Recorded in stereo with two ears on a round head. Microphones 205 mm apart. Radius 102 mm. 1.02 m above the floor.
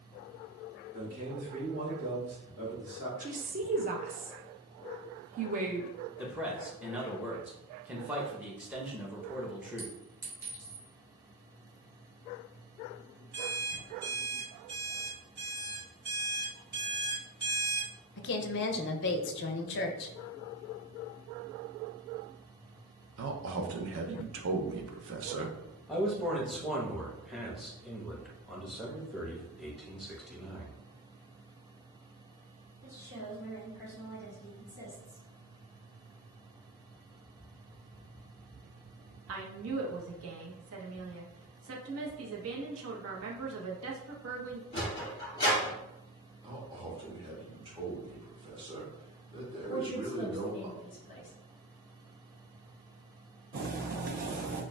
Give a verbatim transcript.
There came three white doves over the south. He sees us. He waved. The press, in other words, can fight for the extension of reportable truth. I can't imagine a Bates joining church. How often have you told me, Professor? I was born in Swanbourne, Hants, England, on December thirtieth, eighteen sixty-nine. This shows wherein personal identity consists. I knew it was a gang, said Amelia. Septimus, these abandoned children are members of a desperate burgling... How often have you told me, Professor, that there is really no...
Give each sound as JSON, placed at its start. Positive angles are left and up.
{"t": 0.9, "sound": "a man speaking", "side_deg": -40, "distance_m": 1.5}
{"t": 3.2, "sound": "a woman speaking", "side_deg": -35, "distance_m": 0.6}
{"t": 6.2, "sound": "a man speaking", "side_deg": -5, "distance_m": 0.8}
{"t": 9.8, "sound": "a clink", "side_deg": -10, "distance_m": 1.3}
{"t": 13.3, "sound": "an alarm clock", "side_deg": -50, "distance_m": 2.0}
{"t": 18.2, "sound": "a woman speaking", "side_deg": 50, "distance_m": 0.5}
{"t": 23.2, "sound": "a man speaking", "side_deg": -60, "distance_m": 0.6}
{"t": 25.9, "sound": "a man speaking", "side_deg": 0, "distance_m": 1.1}
{"t": 32.8, "sound": "a woman speaking", "side_deg": -15, "distance_m": 1.7}
{"t": 39.3, "sound": "a woman speaking", "side_deg": -65, "distance_m": 1.0}
{"t": 44.7, "sound": "a sliding door", "side_deg": 25, "distance_m": 2.0}
{"t": 46.4, "sound": "a man speaking", "side_deg": -20, "distance_m": 1.1}
{"t": 49.7, "sound": "a woman speaking", "side_deg": 30, "distance_m": 1.4}
{"t": 53.5, "sound": "boiling", "side_deg": -40, "distance_m": 0.8}